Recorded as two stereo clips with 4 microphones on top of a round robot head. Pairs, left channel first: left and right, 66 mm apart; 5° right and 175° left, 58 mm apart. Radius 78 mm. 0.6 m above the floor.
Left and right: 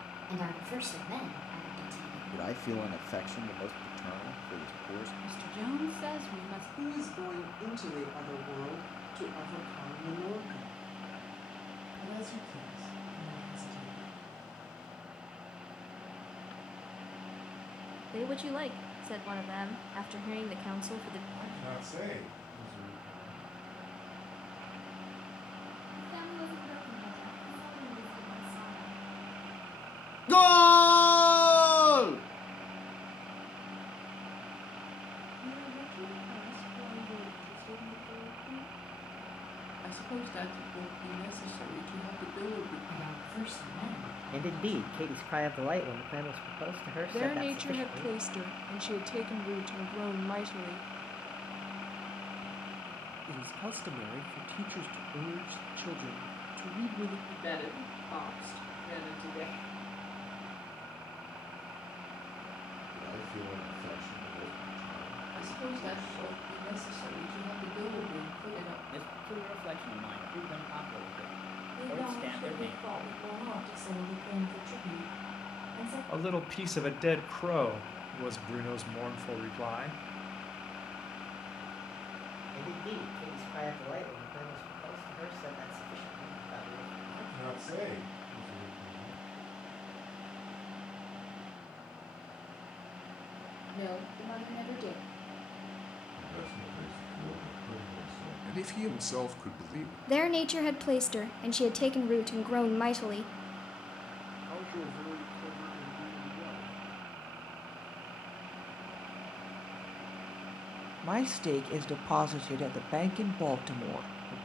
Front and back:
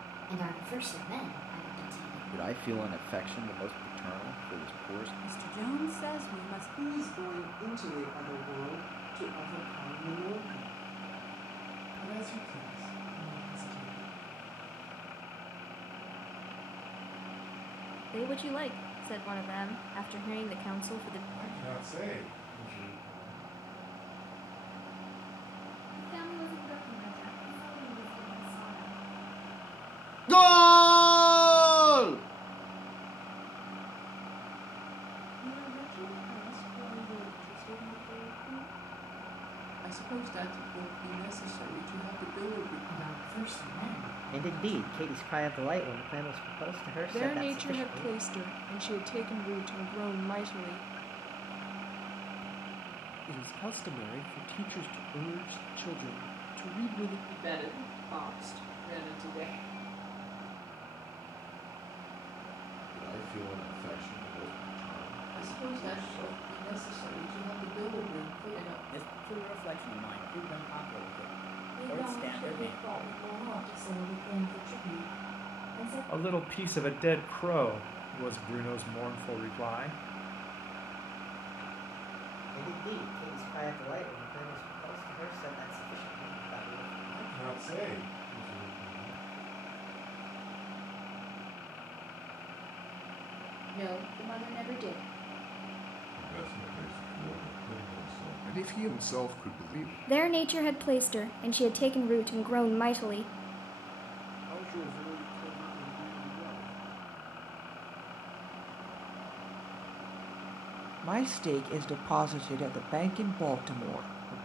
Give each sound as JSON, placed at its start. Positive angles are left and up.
{"t": 0.3, "sound": "a woman speaking", "azimuth_deg": -135, "distance_m": 3.0}
{"t": 2.3, "sound": "a man speaking", "azimuth_deg": 115, "distance_m": 0.9}
{"t": 5.2, "sound": "a woman speaking", "azimuth_deg": -25, "distance_m": 0.9}
{"t": 6.8, "sound": "a woman speaking", "azimuth_deg": -175, "distance_m": 2.0}
{"t": 12.0, "sound": "a woman speaking", "azimuth_deg": -90, "distance_m": 4.5}
{"t": 18.1, "sound": "a woman speaking", "azimuth_deg": -35, "distance_m": 0.7}
{"t": 21.3, "sound": "a man speaking", "azimuth_deg": -120, "distance_m": 4.0}
{"t": 25.9, "sound": "a woman speaking", "azimuth_deg": -115, "distance_m": 4.5}
{"t": 30.3, "sound": "a shout", "azimuth_deg": 45, "distance_m": 0.7}
{"t": 35.4, "sound": "a woman speaking", "azimuth_deg": -40, "distance_m": 1.6}
{"t": 39.8, "sound": "a woman speaking", "azimuth_deg": 150, "distance_m": 1.6}
{"t": 42.9, "sound": "a woman speaking", "azimuth_deg": 5, "distance_m": 3.0}
{"t": 44.3, "sound": "a man speaking", "azimuth_deg": -130, "distance_m": 0.6}
{"t": 47.1, "sound": "a woman speaking", "azimuth_deg": -140, "distance_m": 0.5}
{"t": 53.3, "sound": "a man speaking", "azimuth_deg": -45, "distance_m": 0.6}
{"t": 57.3, "sound": "a woman speaking", "azimuth_deg": 155, "distance_m": 1.7}
{"t": 63.0, "sound": "a man speaking", "azimuth_deg": -90, "distance_m": 3.0}
{"t": 65.3, "sound": "a woman speaking", "azimuth_deg": -140, "distance_m": 3.0}
{"t": 68.9, "sound": "a man speaking", "azimuth_deg": -25, "distance_m": 1.0}
{"t": 71.8, "sound": "a woman speaking", "azimuth_deg": -135, "distance_m": 1.9}
{"t": 76.1, "sound": "a man speaking", "azimuth_deg": 5, "distance_m": 0.9}
{"t": 82.5, "sound": "a man speaking", "azimuth_deg": 5, "distance_m": 3.0}
{"t": 87.1, "sound": "a man speaking", "azimuth_deg": -85, "distance_m": 4.0}
{"t": 93.7, "sound": "a woman speaking", "azimuth_deg": 105, "distance_m": 1.5}
{"t": 96.2, "sound": "a man speaking", "azimuth_deg": -95, "distance_m": 5.5}
{"t": 98.5, "sound": "a man speaking", "azimuth_deg": -15, "distance_m": 0.8}
{"t": 100.1, "sound": "a woman speaking", "azimuth_deg": 15, "distance_m": 0.6}
{"t": 104.5, "sound": "a man speaking", "azimuth_deg": -150, "distance_m": 1.1}
{"t": 111.0, "sound": "a woman speaking", "azimuth_deg": -140, "distance_m": 0.6}